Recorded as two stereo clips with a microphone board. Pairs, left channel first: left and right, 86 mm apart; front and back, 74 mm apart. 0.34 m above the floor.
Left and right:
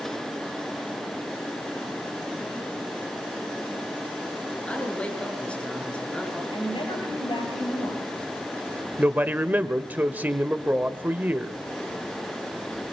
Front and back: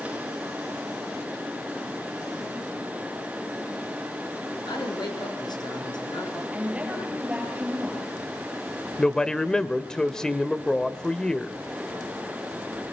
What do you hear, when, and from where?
4.7 s a man speaking: 15° left, 5 m
6.5 s a woman speaking: 110° left, 8 m
9.0 s a man speaking: 65° right, 0.8 m